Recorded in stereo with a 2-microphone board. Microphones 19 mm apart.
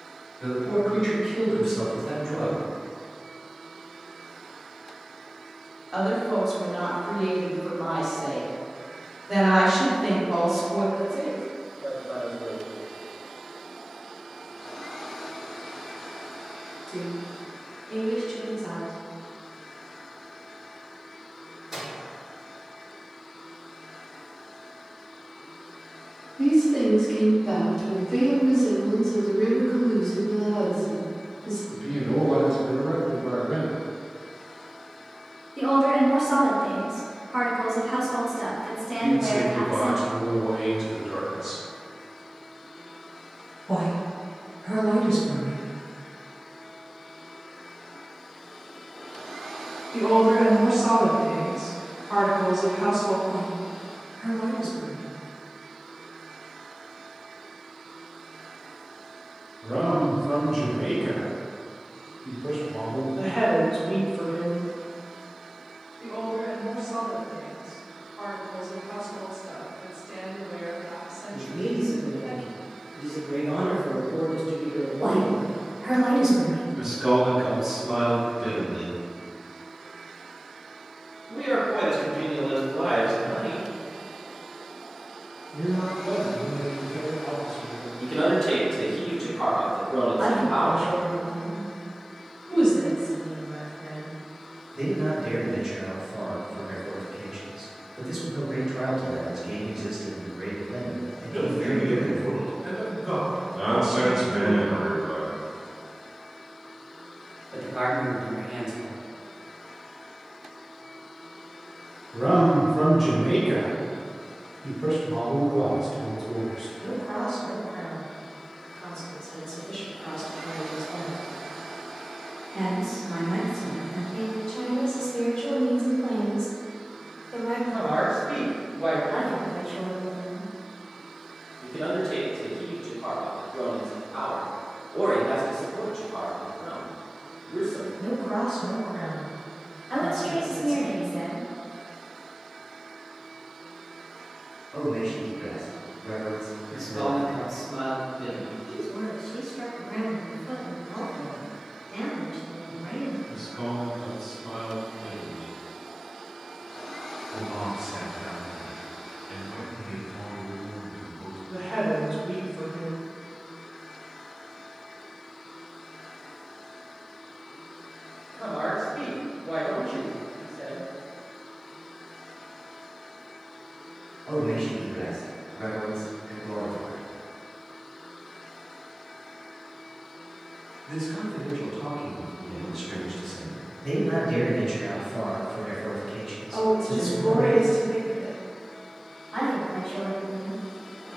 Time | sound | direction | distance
0.4 | a man speaking | 20° left (ahead or behind) | 1.8 m
5.9 | a woman speaking | 15° right (ahead or behind) | 0.7 m
10.9 | a man speaking | 30° right (ahead or behind) | 1.5 m
16.9 | a woman speaking | 15° left (ahead or behind) | 0.7 m
21.7 | a microwave | 15° right (ahead or behind) | 0.9 m
26.4 | a woman speaking | 15° left (ahead or behind) | 0.9 m
31.7 | a man speaking | 20° left (ahead or behind) | 0.9 m
35.6 | a woman speaking | 5° right (ahead or behind) | 0.7 m
39.0 | a man speaking | 15° right (ahead or behind) | 1.0 m
43.7 | a woman speaking | 20° left (ahead or behind) | 1.7 m
49.9 | a woman speaking | 10° right (ahead or behind) | 1.1 m
53.3 | a woman speaking | centre (ahead or behind) | 1.6 m
59.6 | a man speaking | 5° right (ahead or behind) | 0.9 m
63.1 | a woman speaking | 15° left (ahead or behind) | 0.9 m
66.0 | a woman speaking | 25° right (ahead or behind) | 1.0 m
71.3 | a man speaking | 5° right (ahead or behind) | 0.8 m
75.0 | a woman speaking | 30° right (ahead or behind) | 0.7 m
76.8 | a man speaking | 20° right (ahead or behind) | 0.8 m
81.3 | a man speaking | 20° right (ahead or behind) | 1.2 m
85.5 | a man speaking | 25° left (ahead or behind) | 0.7 m
88.0 | a man speaking | 30° left (ahead or behind) | 1.2 m
90.2 | a woman speaking | 15° right (ahead or behind) | 1.0 m
92.5 | a woman speaking | 45° left (ahead or behind) | 1.5 m
94.7 | a man speaking | 20° right (ahead or behind) | 1.1 m
101.3 | a man speaking | 20° right (ahead or behind) | 1.0 m
103.5 | a man speaking | 15° right (ahead or behind) | 0.8 m
107.5 | a man speaking | 35° right (ahead or behind) | 0.9 m
112.1 | a man speaking | 15° right (ahead or behind) | 1.0 m
116.8 | a woman speaking | 45° left (ahead or behind) | 1.2 m
122.5 | a woman speaking | 20° right (ahead or behind) | 1.3 m
124.1 | a woman speaking | 55° left (ahead or behind) | 1.3 m
127.7 | a woman speaking | 30° right (ahead or behind) | 1.0 m
129.1 | a woman speaking | 10° right (ahead or behind) | 0.8 m
131.6 | a man speaking | 25° left (ahead or behind) | 0.9 m
138.0 | a woman speaking | 25° left (ahead or behind) | 1.7 m
139.9 | a woman speaking | 15° left (ahead or behind) | 1.3 m
144.7 | a man speaking | 45° left (ahead or behind) | 1.6 m
146.7 | a man speaking | 25° left (ahead or behind) | 1.3 m
148.5 | a woman speaking | 35° left (ahead or behind) | 1.5 m
153.3 | a man speaking | 15° left (ahead or behind) | 1.2 m
157.3 | a man speaking | 20° right (ahead or behind) | 0.7 m
161.5 | a woman speaking | 20° right (ahead or behind) | 0.8 m
168.3 | a woman speaking | 5° right (ahead or behind) | 1.4 m
174.3 | a man speaking | 45° left (ahead or behind) | 1.6 m
180.8 | a man speaking | 15° left (ahead or behind) | 1.8 m
183.8 | a man speaking | 20° left (ahead or behind) | 1.8 m
186.5 | a woman speaking | 20° left (ahead or behind) | 1.3 m
189.3 | a woman speaking | 30° left (ahead or behind) | 1.6 m